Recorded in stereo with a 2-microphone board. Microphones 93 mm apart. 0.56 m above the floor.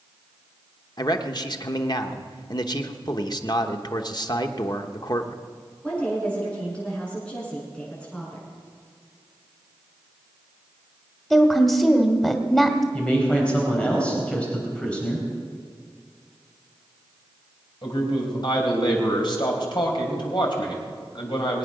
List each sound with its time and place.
1.0 s a man speaking: 50° left (ahead or behind), 1.0 m
5.8 s a woman speaking: 10° left (ahead or behind), 7 m
11.3 s a woman speaking: 10° left (ahead or behind), 1.3 m
12.9 s a woman speaking: 10° left (ahead or behind), 3.5 m
17.8 s a man speaking: 55° left (ahead or behind), 3.5 m